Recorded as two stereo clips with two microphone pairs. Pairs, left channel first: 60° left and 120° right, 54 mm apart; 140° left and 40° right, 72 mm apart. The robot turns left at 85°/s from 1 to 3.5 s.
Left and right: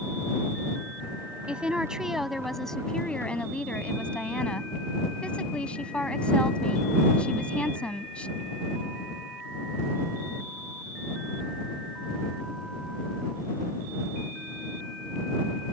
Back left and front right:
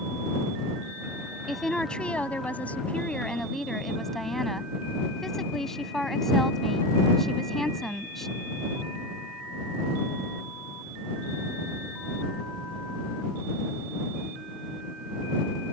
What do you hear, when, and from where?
1.5 s a woman speaking: 130° right; by 8.3 s 60° left